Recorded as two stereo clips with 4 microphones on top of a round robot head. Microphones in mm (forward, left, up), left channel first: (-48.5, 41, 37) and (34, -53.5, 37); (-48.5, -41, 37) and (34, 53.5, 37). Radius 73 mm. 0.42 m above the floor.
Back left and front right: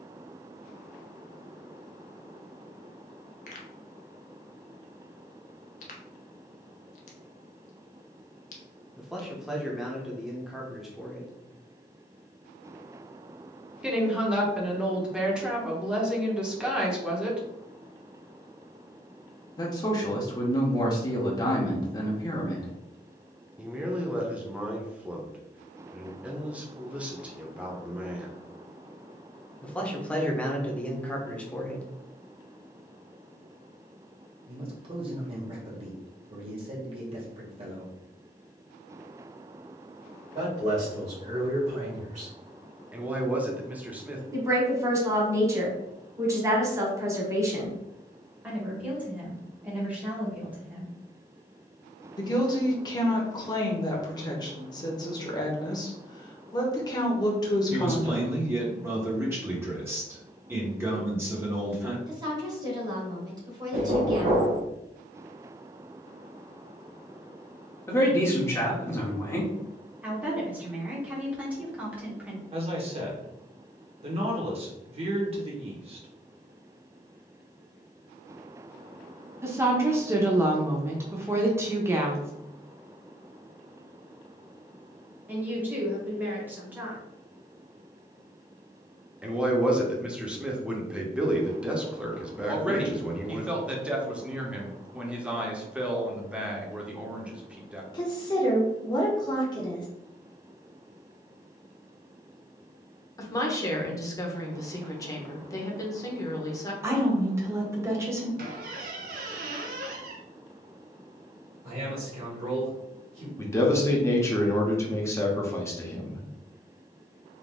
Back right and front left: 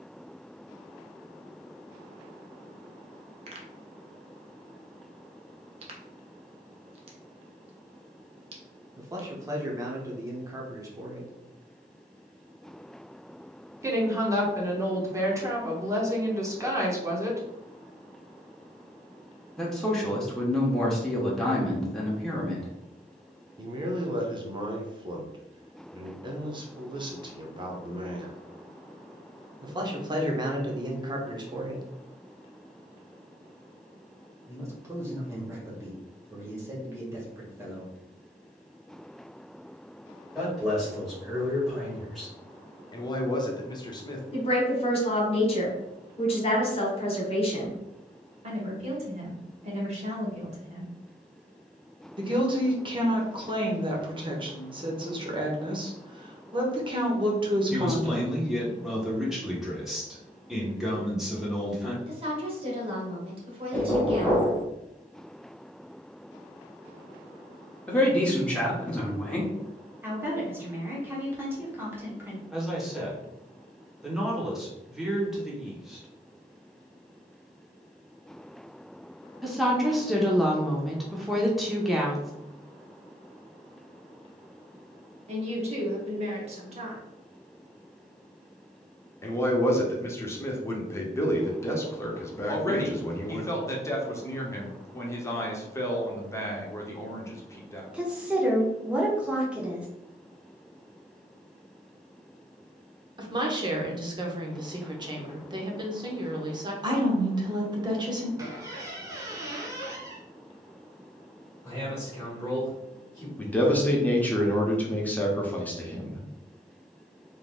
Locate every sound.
3.5 s a pop: 95° left, 0.9 m
9.0 s a man speaking: 35° left, 0.8 m
13.8 s a woman speaking: 25° left, 1.1 m
19.6 s a man speaking: 145° left, 1.1 m
23.6 s a man speaking: 25° left, 0.9 m
29.6 s a man speaking: 60° left, 1.0 m
34.5 s a man speaking: 15° right, 1.9 m
40.4 s a man speaking: 40° right, 2 m
42.9 s a man speaking: 120° right, 1.0 m
44.3 s a woman speaking: 110° right, 1.5 m
48.4 s a woman speaking: 30° left, 1.8 m
52.2 s a woman speaking: 85° left, 1.2 m
57.7 s a man speaking: 30° right, 1.3 m
62.1 s a woman speaking: 10° left, 1.6 m
63.7 s knocking: 55° right, 1.3 m
67.9 s a man speaking: 160° left, 0.9 m
70.0 s a woman speaking: 10° left, 1.2 m
72.5 s a man speaking: 35° right, 1.5 m
79.4 s a woman speaking: 40° right, 0.8 m
85.3 s a woman speaking: 25° left, 1.6 m
89.2 s a man speaking: 115° right, 1.0 m
92.5 s a man speaking: 115° right, 1.0 m
97.9 s a woman speaking: 120° left, 1.0 m
103.2 s a woman speaking: 80° left, 1.0 m
106.8 s a woman speaking: 10° left, 1.2 m
108.4 s a squeak: 20° right, 0.8 m
111.6 s a man speaking: 70° right, 1.8 m
113.4 s a man speaking: 165° left, 1.0 m